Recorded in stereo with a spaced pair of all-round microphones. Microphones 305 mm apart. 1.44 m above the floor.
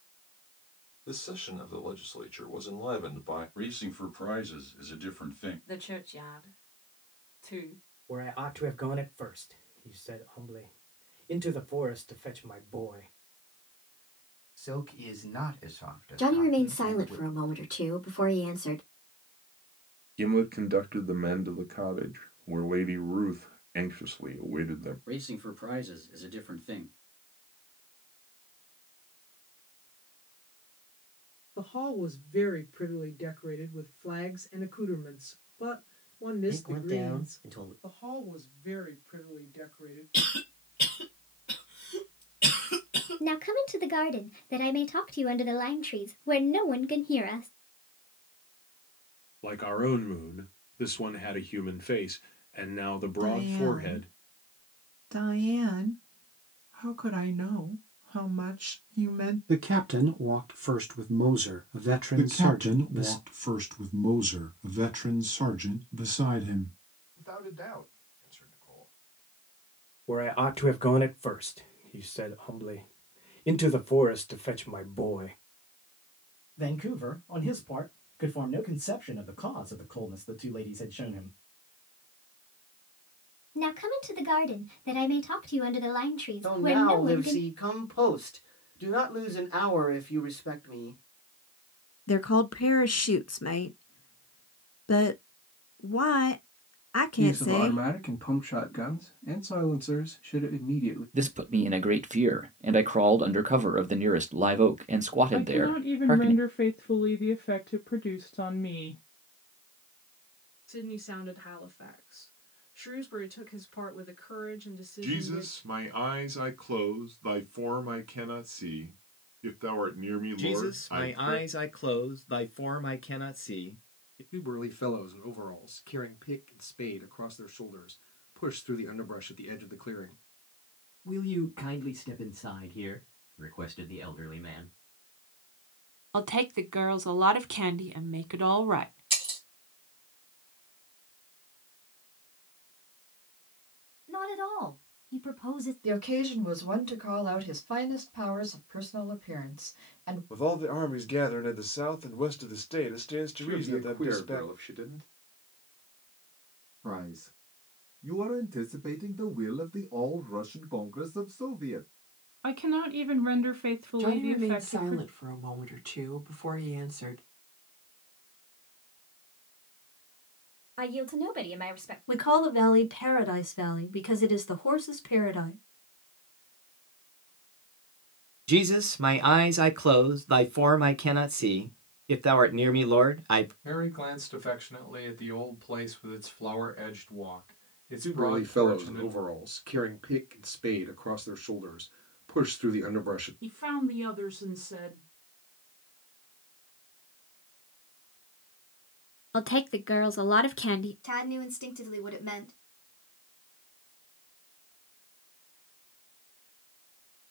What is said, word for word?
This session of the legislature was enlivened by racing for prizes is a different thing. The churchyard. Two. Where I ought to have gone at first, he said humbly. Into the forest to fetch my boy. Silk is not as soft as Johnny remained silent for a moment or two before he answered. Gimlet conducted the men to the cottage, where Lady Ruth anxiously awaited them. Racing for prizes is a different thing. The hall was very prettily decorated with flags and accoutrements, but one missed the greens. And told the hall was very prettily decorated. Now come into the garden, that I may talk to you under the lime trees, where no one can hear us. Like our own moon, this one had a human face, and now the broad Diane. forehead. Diane, how could I know how much you meant? The captain walked first with Moser, a veteran the sergeant. The captain walked first with Moser, a veteran sergeant, beside him. Without a doubt, answered Nicole. Where I ought to have gone at first, he said humbly. Into the forest to fetch my boy. Vancouver, on his part, could form no conception of the cause of the coldness the two ladies had shown him. Now come into the garden, that I may talk to you under the lime trees. So where now, no Livesey, can... come post. Do not lose an hour if you respect me. They're called parachutes, mate. But why? I can't Use say. Use of automatic and pump shotguns and silencers should immediately. This put me in a great fear, and I crawled under cover of the nearest live oak and squatted there. I cannot even hearkening. render faithfully the effect it produced on me. Sidney sounded Halifax. Shrewsbury took his part with a courage and decision. Jesus, which... my eyes I close, thy form I cannot see. If thou art near me, Lord. Jesus, my I eyes I close, thy form I cannot see. Two burly fellows in overalls, carrying pick and spade across their shoulders, pushed through the underbrush at the edge of the clearing. Will you kindly step inside here? Requested the elderly man. I'll take the girls a lot of candy and make it all right. Not at all. He proposes... The occasion was one to call out his finest powers of personal appearance, and... With all the armies gathered at the south and west of the state, it stands to reason that that dispatch... girl if she didn't. Prize. You are anticipating the will of the All-Russian Congress of Soviet. I cannot even render faithfully Johnny the remained silent for... for a moment or two before he answered. I yield to nobody in my respect. We call the valley Paradise Valley because it is the horse's paradise. Jesus, my eyes I close, thy form I cannot see. If thou art near me, Lord, I... Harry glanced affectionately at the old place with its flower-edged walk. Its Two burly fellows in overalls, carrying pick and spade across their shoulders, pushed through the underbrush. He found the others and said... I'll take the girls a lot of candy. Tad knew instinctively what it meant.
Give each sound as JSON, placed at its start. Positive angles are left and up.
{"t": 1.1, "sound": "a man speaking", "side_deg": 40, "distance_m": 2.5}
{"t": 3.5, "sound": "a man speaking", "side_deg": 55, "distance_m": 3.0}
{"t": 5.7, "sound": "a woman speaking", "side_deg": 35, "distance_m": 2.5}
{"t": 8.1, "sound": "a man speaking", "side_deg": -40, "distance_m": 1.9}
{"t": 14.6, "sound": "a man speaking", "side_deg": 50, "distance_m": 3.5}
{"t": 16.2, "sound": "a woman speaking", "side_deg": 50, "distance_m": 1.5}
{"t": 20.2, "sound": "a man speaking", "side_deg": -30, "distance_m": 0.9}
{"t": 25.1, "sound": "a man speaking", "side_deg": -45, "distance_m": 1.2}
{"t": 31.6, "sound": "a woman speaking", "side_deg": 45, "distance_m": 1.8}
{"t": 36.5, "sound": "a man speaking", "side_deg": -35, "distance_m": 1.9}
{"t": 37.8, "sound": "a woman speaking", "side_deg": 40, "distance_m": 2.5}
{"t": 40.1, "sound": "a cough", "side_deg": 60, "distance_m": 3.5}
{"t": 43.2, "sound": "a woman speaking", "side_deg": 30, "distance_m": 0.8}
{"t": 49.4, "sound": "a man speaking", "side_deg": 30, "distance_m": 1.1}
{"t": 53.2, "sound": "a woman speaking", "side_deg": -50, "distance_m": 0.9}
{"t": 59.5, "sound": "a man speaking", "side_deg": -45, "distance_m": 0.6}
{"t": 62.2, "sound": "a man speaking", "side_deg": -25, "distance_m": 2.0}
{"t": 67.2, "sound": "a man speaking", "side_deg": 40, "distance_m": 3.0}
{"t": 70.1, "sound": "a man speaking", "side_deg": 20, "distance_m": 1.2}
{"t": 76.6, "sound": "a man speaking", "side_deg": 30, "distance_m": 2.0}
{"t": 83.5, "sound": "a woman speaking", "side_deg": 65, "distance_m": 1.8}
{"t": 86.4, "sound": "a man speaking", "side_deg": 60, "distance_m": 1.8}
{"t": 92.1, "sound": "a woman speaking", "side_deg": 55, "distance_m": 0.5}
{"t": 97.2, "sound": "a man speaking", "side_deg": 20, "distance_m": 1.8}
{"t": 101.1, "sound": "a man speaking", "side_deg": -25, "distance_m": 0.7}
{"t": 105.3, "sound": "a woman speaking", "side_deg": 35, "distance_m": 0.6}
{"t": 110.7, "sound": "a woman speaking", "side_deg": 55, "distance_m": 2.5}
{"t": 115.0, "sound": "a man speaking", "side_deg": -60, "distance_m": 0.9}
{"t": 120.4, "sound": "a man speaking", "side_deg": 45, "distance_m": 0.6}
{"t": 124.3, "sound": "a man speaking", "side_deg": 60, "distance_m": 1.0}
{"t": 131.1, "sound": "a man speaking", "side_deg": 60, "distance_m": 2.0}
{"t": 136.1, "sound": "a woman speaking", "side_deg": -75, "distance_m": 0.6}
{"t": 139.1, "sound": "breaking glass", "side_deg": -20, "distance_m": 2.0}
{"t": 144.1, "sound": "a woman speaking", "side_deg": 70, "distance_m": 1.4}
{"t": 145.8, "sound": "a woman speaking", "side_deg": -60, "distance_m": 1.6}
{"t": 150.3, "sound": "a man speaking", "side_deg": 20, "distance_m": 1.2}
{"t": 153.4, "sound": "a man speaking", "side_deg": -35, "distance_m": 1.2}
{"t": 156.8, "sound": "a man speaking", "side_deg": -15, "distance_m": 1.5}
{"t": 162.4, "sound": "a woman speaking", "side_deg": -60, "distance_m": 0.9}
{"t": 164.0, "sound": "a woman speaking", "side_deg": -55, "distance_m": 2.0}
{"t": 170.8, "sound": "a woman speaking", "side_deg": -30, "distance_m": 1.6}
{"t": 172.1, "sound": "a woman speaking", "side_deg": 85, "distance_m": 0.9}
{"t": 178.5, "sound": "a man speaking", "side_deg": -65, "distance_m": 0.7}
{"t": 183.6, "sound": "a man speaking", "side_deg": 35, "distance_m": 3.0}
{"t": 188.0, "sound": "a man speaking", "side_deg": -55, "distance_m": 1.2}
{"t": 193.4, "sound": "a woman speaking", "side_deg": -55, "distance_m": 1.4}
{"t": 199.3, "sound": "a woman speaking", "side_deg": 45, "distance_m": 0.5}
{"t": 201.0, "sound": "a woman speaking", "side_deg": 70, "distance_m": 0.9}